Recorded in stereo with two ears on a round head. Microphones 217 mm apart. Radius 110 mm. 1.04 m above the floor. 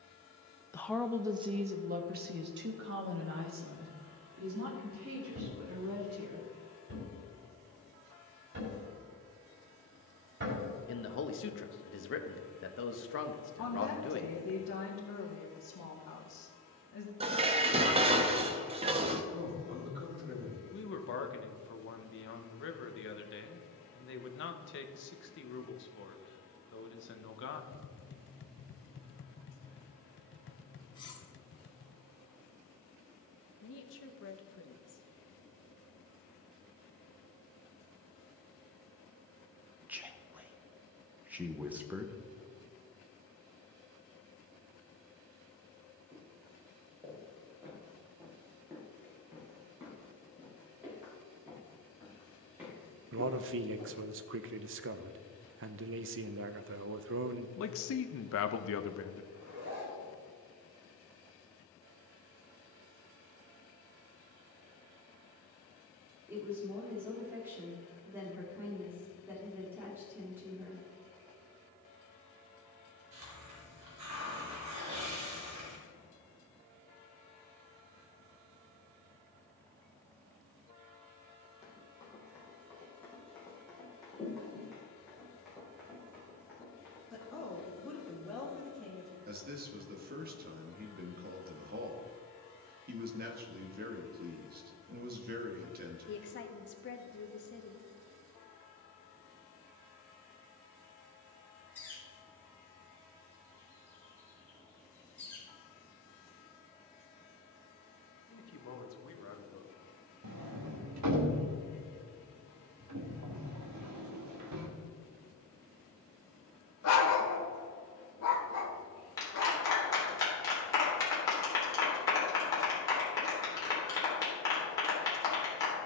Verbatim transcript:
The horrible disease of leprosy is too common in Iceland. It is not contagious, but hereditary. In the Holy Sutras, it is written that those strongest in wrongdoing... On that day, they died early of the smallpox. As no, on the contrary. We were bargaining for one beyond the river the other day, and they would not take sixty rubles for it, though it is a nogan. Miniature bread puddings. Gently, she whispered. Lord of Felix was quickly discovered, and Delacy and Agatha were thrown... Like Satan, babbled the other bandit. It was more his own affection than her kindness that had attached him to her. But oh, it would have been well for the king if... As this was the first time he'd been called to the hall, he was naturally very pleased and was very attentive. The excitement spread through the city. In a few moments, we were out of boat.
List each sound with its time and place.
0.7 s a woman speaking: 10° left (ahead or behind), 0.5 m; by 6.3 s 60° right (ahead or behind), 3 m
5.3 s a thud: 50° right (ahead or behind), 2.5 m
10.9 s a man speaking: 55° left (ahead or behind), 1.1 m
13.6 s a woman speaking: 60° left (ahead or behind), 1.7 m
17.2 s dishes clattering: 25° right (ahead or behind), 0.6 m
19.3 s a man speaking: 40° right (ahead or behind), 3.5 m
20.7 s a man speaking: 50° left (ahead or behind), 1.1 m
27.7 s tapping: 45° left (ahead or behind), 0.6 m
30.9 s cutlery clinking: 20° left (ahead or behind), 1.3 m
33.6 s a woman speaking: 55° left (ahead or behind), 1.1 m
39.9 s a man speaking: 5° right (ahead or behind), 0.7 m
46.1 s footsteps: 10° right (ahead or behind), 3.5 m
53.1 s a man speaking: 55° right (ahead or behind), 0.6 m
57.6 s a man speaking: 55° left (ahead or behind), 0.5 m
59.3 s a zipper: 45° right (ahead or behind), 4 m
66.3 s a woman speaking: 10° right (ahead or behind), 2.0 m
73.1 s a hiss: 80° right, 3.5 m
81.6 s running footsteps: 15° left (ahead or behind), 2.5 m; by 88.1 s 10° right (ahead or behind), 5.5 m
87.1 s a woman speaking: centre (ahead or behind), 1.5 m
89.3 s a man speaking: 40° right (ahead or behind), 1.2 m
96.1 s a woman speaking: 50° left (ahead or behind), 1.5 m
101.8 s a bird: 5° left (ahead or behind), 3 m
108.3 s a man speaking: 60° left (ahead or behind), 1.5 m
110.2 s a sliding door: 85° right, 1.4 m
116.8 s a dog barking: 70° left (ahead or behind), 1.6 m
119.2 s a clap: 15° left (ahead or behind), 3 m